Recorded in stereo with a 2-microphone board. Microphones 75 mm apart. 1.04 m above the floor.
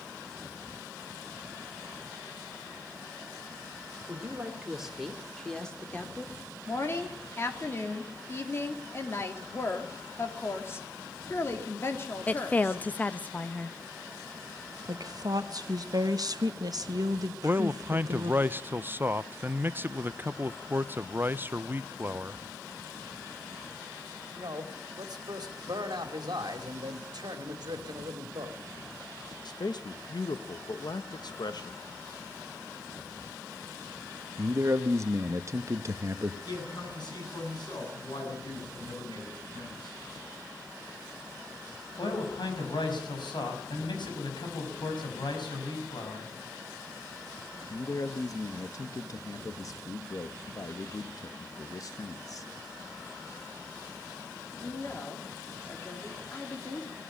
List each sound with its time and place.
4.1 s a woman speaking: 15° right (ahead or behind), 3 m; by 6.3 s 25° left (ahead or behind), 2.5 m
6.7 s a woman speaking: 35° left (ahead or behind), 2.5 m
12.3 s a woman speaking: 20° left (ahead or behind), 0.9 m
14.9 s a woman speaking: 55° right (ahead or behind), 1.1 m
17.4 s a man speaking: 25° right (ahead or behind), 0.5 m
24.4 s a man speaking: 65° right (ahead or behind), 2.5 m
29.4 s a man speaking: 70° left (ahead or behind), 1.1 m
34.4 s a man speaking: 40° right (ahead or behind), 1.0 m
36.5 s a man speaking: 70° left (ahead or behind), 8.5 m
42.0 s a man speaking: 80° left, 6 m
47.7 s a man speaking: 50° left (ahead or behind), 1.3 m
54.5 s a woman speaking: 30° left (ahead or behind), 3 m